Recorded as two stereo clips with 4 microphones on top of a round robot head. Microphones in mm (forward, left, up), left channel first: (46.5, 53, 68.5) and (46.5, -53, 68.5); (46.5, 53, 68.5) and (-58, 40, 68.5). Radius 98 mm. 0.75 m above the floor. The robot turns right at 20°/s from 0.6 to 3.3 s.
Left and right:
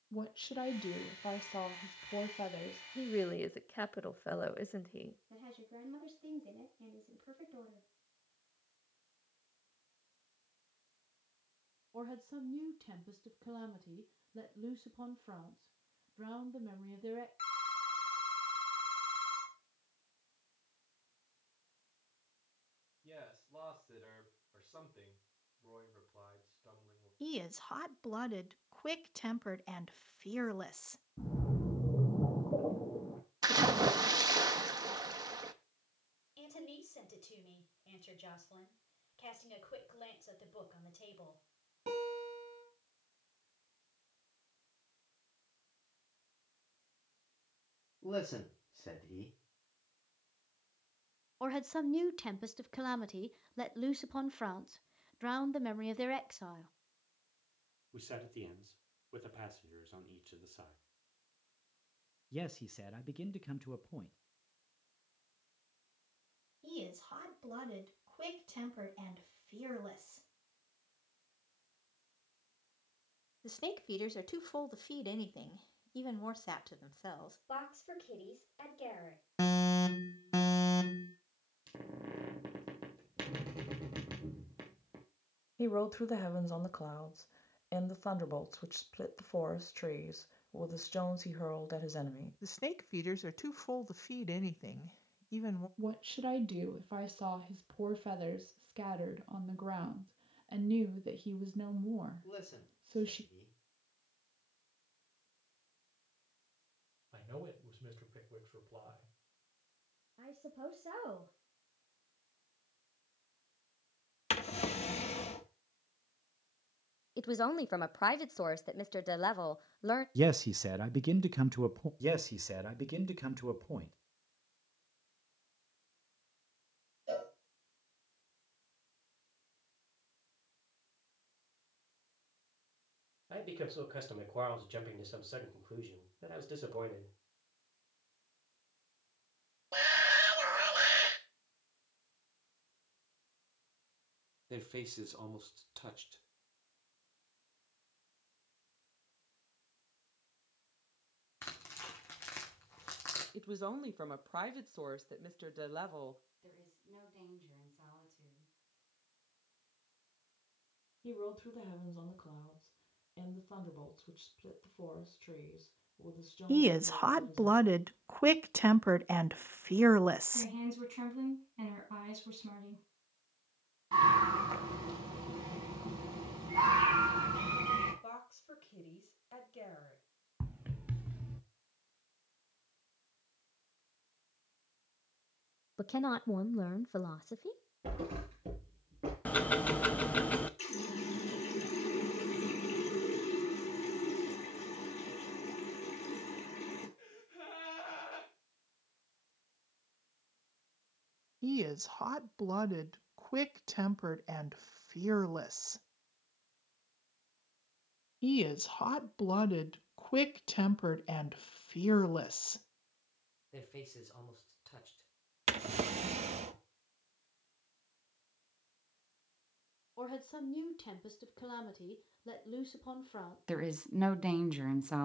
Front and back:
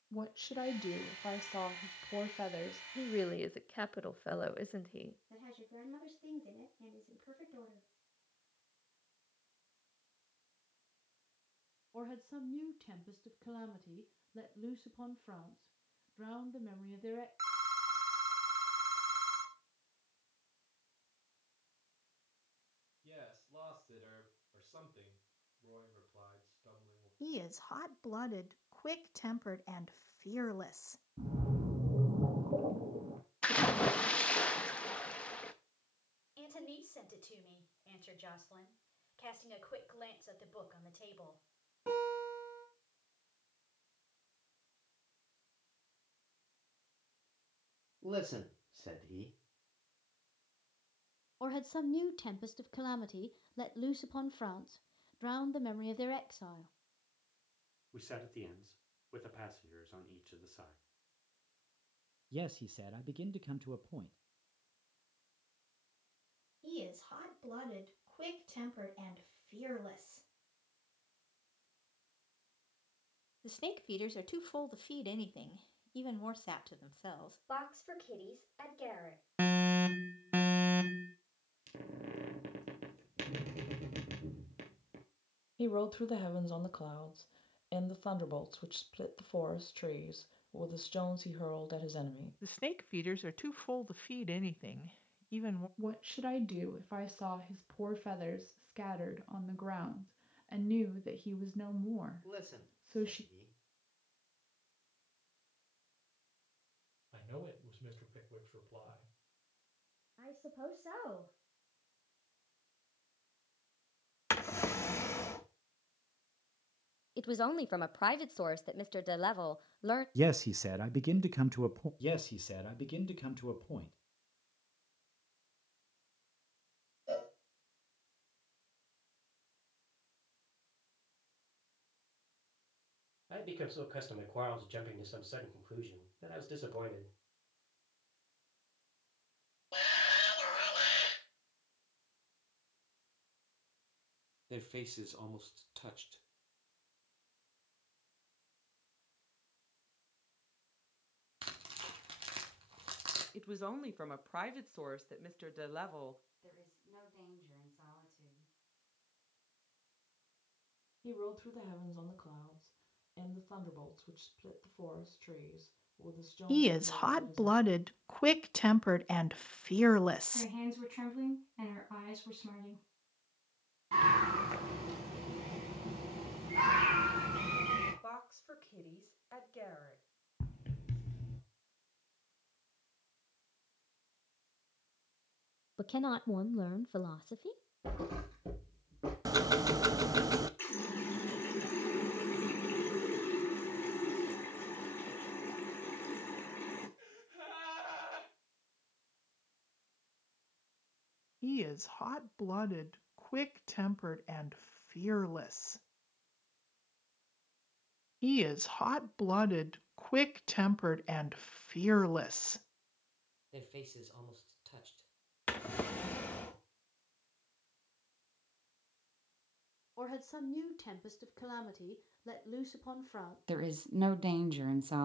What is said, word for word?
What should I do if I saw his poor feathers? He really is a capital fellow, isn't he? that has your grandmother's things in it and is in perfect order. Or had some new tempest of calamity let loose upon France drowned the memory of their ex- Yes, lost it or or something, Roy replied, stumbling. He is hot blooded, quick tempered, and fearless. Aunt Annice sent it to me, answered Jocelyn, casting a quick glance at the book on the table. Listen, said he. Or had some new tempest of calamity let loose upon France drowned the memory of their exile? We sat at the ends, with the passengers on each of the side. Yes, he said, I begin to come to a point. He is hot blooded, quick tempered, and fearless. The snake feeders are too full to feed anything, even more sap to themselves. Box for kitties at Garrett. He rode through the heavens on the clouds, and the thunderbolts which split the forest trees were the stones he hurled at his enemy. The snake feeders are too full to feed anything, even more. What should I do if I saw his poor feathers scattered on the ground, and knew that he was no more? Listen, so she. He. I know it, was Mister Pickwick's reply. I suppose so. It was only from a private source that Mister de Level learned. Yes, he said, I begin to come to a point. Yes, he said, I begin to come to a point. I had become so accustomed to Quarles jumping to some sudden conclusion that I was disappointed. Their faces almost touched. It was only from a private source that Mister de Level. There is no danger in solitude. He rode through the heavens on the clouds, and the thunderbolts which split the forest trees were the stones. He is hot blooded, quick tempered, and fearless. Her hands were trembling, and her eyes were smarting. Box for kitties at Garrett. But cannot one learn philosophy? He is hot blooded, quick tempered, and fearless. He is hot blooded, quick tempered, and fearless. Their faces almost touched. Or had some new tempest of calamity let loose upon France? There is no danger in solitude.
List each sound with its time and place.
0.1 s a woman speaking: 55° left, 1.8 m; by 2.8 s 95° left, 1.8 m
3.0 s a woman speaking: 50° left, 0.8 m; by 5.2 s 60° left, 0.8 m
5.3 s a woman speaking: 125° right, 6.5 m
11.9 s a woman speaking: 95° right, 1.4 m
17.4 s a phone ringing: 130° left, 2 m
23.0 s a man speaking: 170° right, 4 m
27.2 s a woman speaking: 10° left, 0.7 m
31.2 s a splash: 160° left, 1.5 m
33.4 s a splash: 65° right, 1.0 m
36.4 s a woman speaking: 80° left, 3.5 m
41.9 s a guitar: 95° right, 6.5 m
48.0 s a man speaking: 150° left, 2 m
51.4 s a woman speaking: 10° right, 0.9 m
57.9 s a man speaking: 90° right, 2.5 m
62.3 s a man speaking: 175° left, 0.6 m
66.6 s a woman speaking: 130° right, 4 m
73.4 s a woman speaking: 45° left, 1.2 m
77.5 s a woman speaking: 85° left, 4 m
79.4 s an alarm: 125° left, 1.1 m
81.7 s a squeak: 150° right, 1.7 m
85.6 s a woman speaking: 30° left, 1.4 m
92.4 s a woman speaking: 70° left, 0.6 m
95.8 s a woman speaking: 95° right, 1.4 m
102.2 s a man speaking: 115° left, 3.5 m
107.1 s a man speaking: 140° right, 4 m
110.2 s a woman speaking: 105° right, 1.4 m
114.3 s a drawer: 75° left, 1.0 m
117.2 s a woman speaking: 45° left, 0.6 m
120.2 s a man speaking: 125° right, 0.5 m
122.0 s a man speaking: 35° right, 1.1 m
127.1 s a cowbell: 115° right, 6 m
133.3 s a man speaking: 135° right, 4 m
139.7 s a shout: 35° right, 0.8 m
144.5 s a man speaking: 135° right, 1.6 m
151.4 s tearing paper: 160° left, 2 m
153.3 s a woman speaking: 95° right, 1.0 m
156.4 s a woman speaking: 110° right, 7 m
161.0 s a woman speaking: 65° left, 2.5 m
166.5 s a woman speaking: 60° right, 0.5 m
170.3 s a woman speaking: 90° right, 6.5 m
173.9 s a scream: 140° right, 6 m
178.0 s a woman speaking: 75° left, 4 m
180.4 s footsteps: 20° right, 1.3 m
185.8 s a woman speaking: 40° left, 0.6 m
187.8 s a thud: 120° right, 6.5 m
189.2 s ticking: 155° left, 0.8 m
190.6 s a running tap: 80° left, 1.7 m
197.0 s a gasp: 135° left, 4 m
201.4 s a woman speaking: 50° right, 0.6 m
208.2 s a woman speaking: 85° left, 0.7 m
213.5 s a man speaking: 160° left, 2.5 m
215.5 s a drawer: 70° right, 0.7 m
220.0 s a woman speaking: 60° left, 1.8 m
223.5 s a woman speaking: 170° right, 1.0 m